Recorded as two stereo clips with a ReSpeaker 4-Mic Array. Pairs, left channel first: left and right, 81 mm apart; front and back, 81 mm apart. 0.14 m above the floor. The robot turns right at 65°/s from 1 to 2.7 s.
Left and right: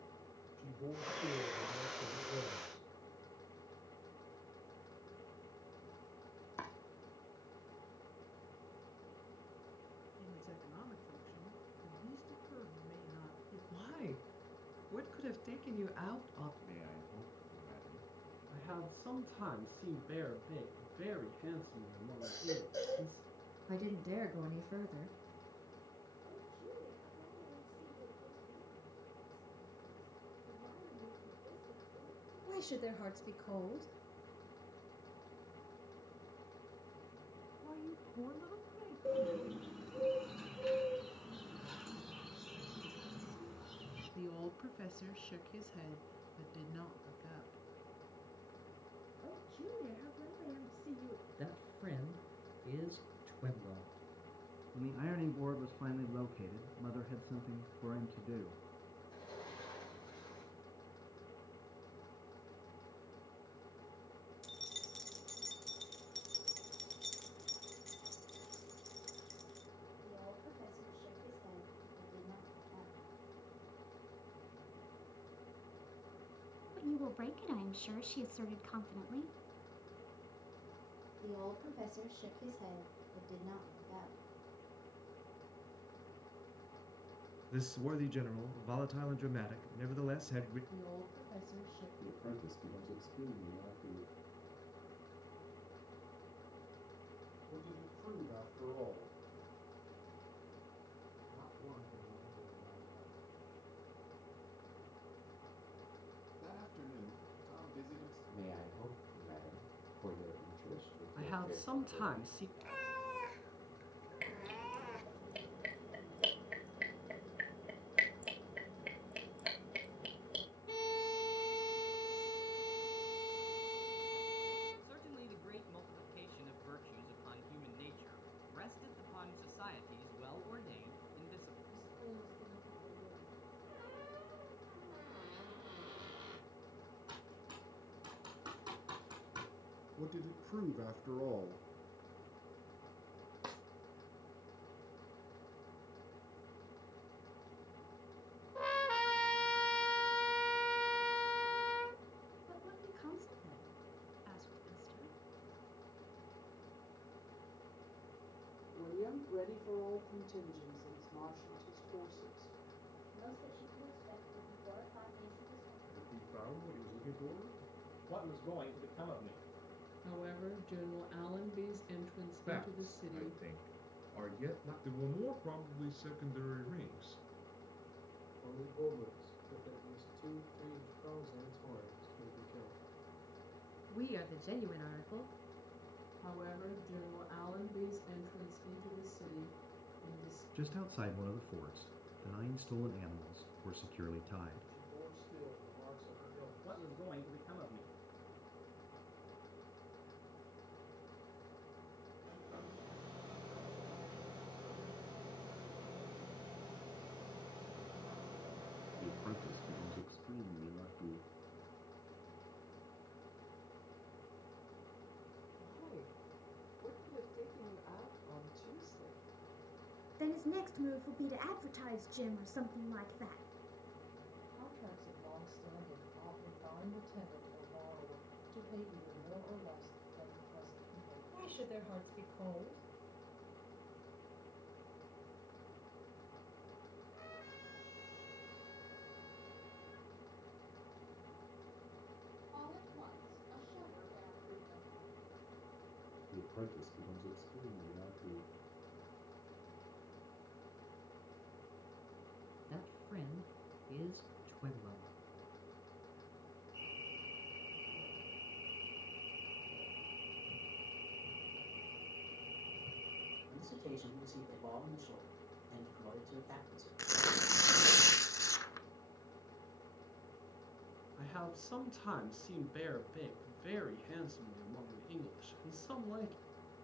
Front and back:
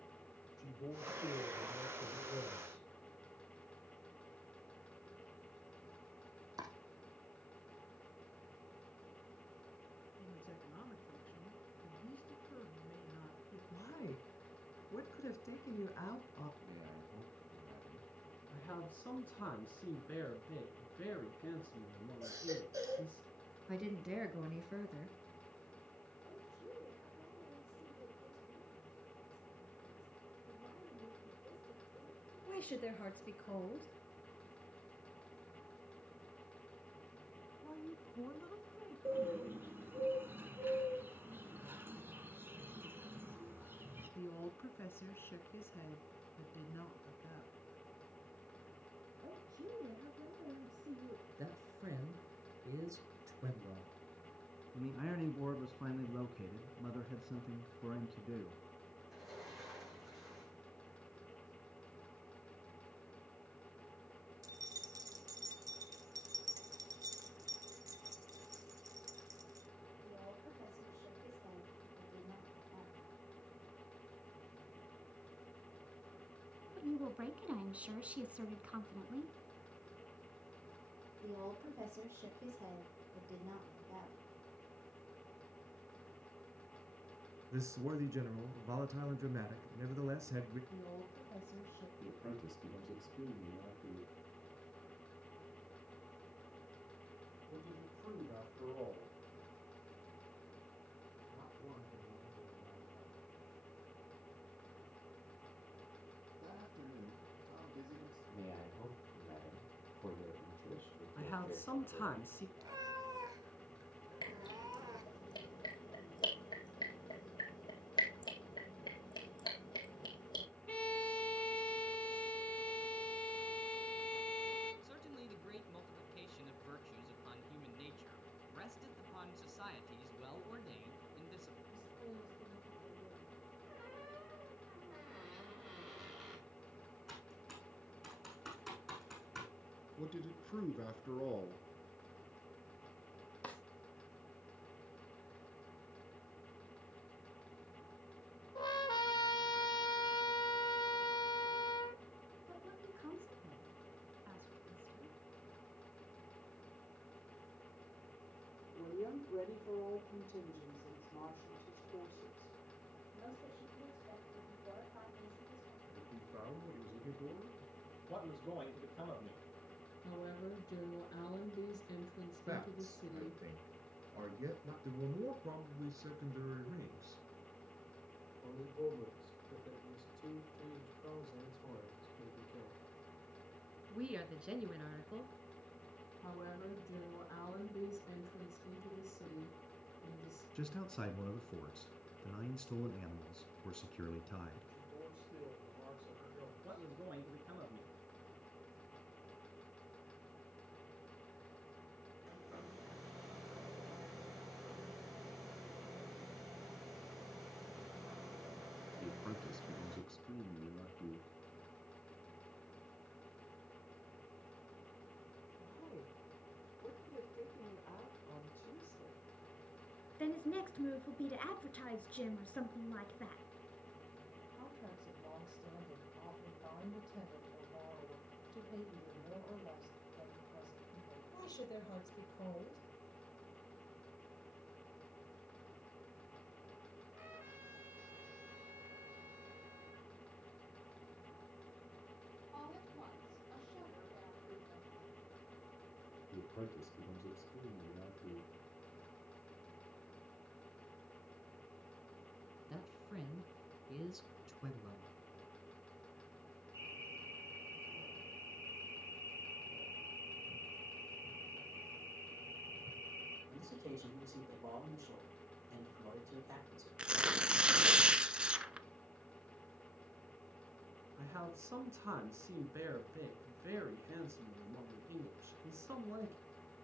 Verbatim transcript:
Die Bogenschere gehört zu der Erde. In its economic function, the least occurring may not be. Why? What could have taken you out of there, I hope, madam? I had sometimes seen Bear Bay very handsomely among the Indians. I didn't dare go any further. Why should their hearts be cold? Why, you poor little thing. The old professor shook his head, but did not look up. Oh, Julia, how glad I am to see you. That friend is Twemlow. When the ironing board was finally located, Mother had something for him to do. The old professor shook his head, but did not look up. But you will break it, I am sure, she asserted confidently. The old professor shook his head, but did not look up. This swarthy general, volatile and dramatic, nevertheless had written. The old professor shook the apprentice began to extremely likely. What did he prove after all? Not one can remember about that. That afternoon, Tom busyness. May I hope, madam, for your interest? I have sometimes seen. Of virtues upon human nature resteth upon societies well ordained and disciplined. What did it prove after all? But what becomes of them? Asked Esther. William, ready for all contingencies, marshaled his forces. Most that should be expected before or five days of his life. And if he found what he was looking for? What was going to become of me? However, General Allenby's entrance Facts, into the city, I think, are yet not. There were more probably secondary rings. Only bullets with at least two, three crowns on its horns may be killed. We are the genuine article. However, General Allenby's entrance into the city in this. Just outside one of the forts, the nine stolen animals were securely tied. She bore still the marks of her illness. What was going to become of me? The apprentice becomes extremely lucky. On Tuesday. Then his next move will be to advertise Jim or something like that. Contracts of long standing often bind the tenant or borrower to pay either more or less than the present complaint. Why should their hearts be cold? All at once, a shudder ran through him. The apprentice becomes extremely happy. That friend is Twemlow. On this occasion, he received a ball in the shoulder and was promoted to a captaincy. I have sometimes seen Bear Big very handsomely among the English, and some like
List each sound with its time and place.
0.6 s a man speaking: 25° right, 4.5 m; by 2.9 s 85° left, 4.5 m
6.6 s chopping: 150° left, 1.8 m
10.2 s a man speaking: 60° left, 2 m
13.7 s a woman speaking: 5° right, 1.9 m
16.6 s a man speaking: 155° left, 2.5 m
18.5 s a man speaking: 50° right, 1.7 m
22.2 s a baby crying: 135° left, 4 m
23.7 s a woman speaking: 100° right, 2 m
26.2 s a woman speaking: 100° right, 8 m
32.5 s a woman speaking: 70° left, 2 m
37.6 s a woman speaking: 60° left, 1.2 m
39.0 s a bird: 170° right, 1.1 m
44.1 s a woman speaking: 25° left, 1.3 m
49.2 s a woman speaking: 175° right, 1.6 m
51.4 s a man speaking: 150° right, 1.9 m
54.7 s a man speaking: 100° right, 1.1 m
59.1 s a sliding door: 95° left, 4.5 m
64.4 s keys jangling: 175° left, 1.3 m
70.0 s a woman speaking: 135° right, 7.5 m
76.8 s a woman speaking: 135° left, 1.1 m
81.2 s a woman speaking: 125° right, 5.5 m
87.5 s a man speaking: 170° right, 1.3 m
90.7 s a woman speaking: 60° left, 4 m
92.0 s a man speaking: 95° left, 3 m
97.5 s a man speaking: 125° right, 8 m
101.3 s a man speaking: 85° right, 7 m
106.4 s a man speaking: straight behind, 3.5 m
108.3 s a man speaking: 65° left, 4.5 m
111.2 s a man speaking: 30° right, 1.4 m
112.6 s a cat meowing: 175° right, 1.4 m
114.2 s dripping: 15° right, 2 m
120.7 s a violin: 70° left, 0.9 m
124.8 s a man speaking: 95° left, 1.2 m
131.7 s a woman speaking: 95° right, 6 m
133.7 s a squeak: 95° right, 8 m
137.1 s typing on a keyboard: 90° right, 7.5 m
140.0 s a man speaking: 75° right, 1.4 m
143.4 s a drawer: 70° right, 1.6 m
148.6 s a trumpet: 15° left, 1.3 m
152.5 s a woman speaking: straight behind, 1.4 m
158.7 s a woman speaking: 65° left, 5.5 m
163.1 s a woman speaking: 100° right, 8.5 m
165.9 s a man speaking: 125° left, 2.5 m
168.1 s a man speaking: 95° left, 4 m
170.0 s a woman speaking: 5° right, 2 m
172.5 s a man speaking: 150° right, 2.5 m
174.8 s a man speaking: 170° right, 2 m
178.4 s a man speaking: 85° left, 5.5 m
183.9 s a woman speaking: 110° left, 1.6 m
186.2 s a woman speaking: 45° left, 5.5 m
190.6 s a man speaking: 65° right, 1.1 m
194.7 s a man speaking: 105° right, 8 m
196.6 s a man speaking: 130° left, 1.6 m
202.3 s a hair dryer: 95° right, 9 m
209.0 s a man speaking: 70° left, 1.6 m
215.6 s a woman speaking: 65° left, 5 m
220.2 s a woman speaking: 65° right, 1.6 m
224.6 s a woman speaking: 95° right, 5 m
231.3 s a woman speaking: 25° right, 2.5 m
237.1 s a trumpet: 120° left, 3 m
242.5 s a woman speaking: 90° right, 5.5 m
246.3 s a man speaking: 45° left, 5 m
252.7 s a man speaking: 100° right, 1.5 m
256.7 s an alarm: 130° right, 9.5 m
263.5 s a man speaking: 130° right, 6.5 m
267.0 s tearing paper: 110° left, 0.6 m
271.2 s a man speaking: 165° left, 2 m